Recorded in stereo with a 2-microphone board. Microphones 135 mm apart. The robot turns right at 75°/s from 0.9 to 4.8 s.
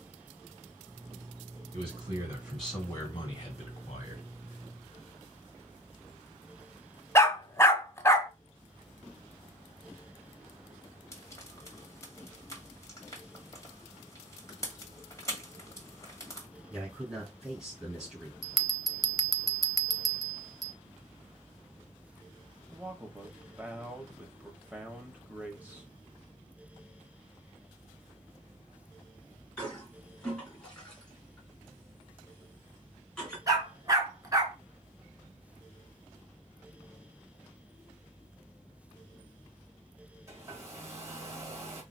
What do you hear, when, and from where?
1.7 s a man speaking: 65° right, 2.5 m; by 4.2 s 125° left, 2.5 m
7.2 s a dog barking: 20° left (ahead or behind), 0.8 m
11.1 s frying: 20° left (ahead or behind), 1.7 m
16.7 s a man speaking: 5° right (ahead or behind), 3 m
18.4 s a bell: centre (ahead or behind), 0.6 m
22.7 s a man speaking: 10° right (ahead or behind), 1.0 m
29.6 s a toilet flushing: 5° left (ahead or behind), 2 m
33.5 s a dog barking: 30° right (ahead or behind), 1.1 m
40.3 s a hair dryer: 25° right (ahead or behind), 1.7 m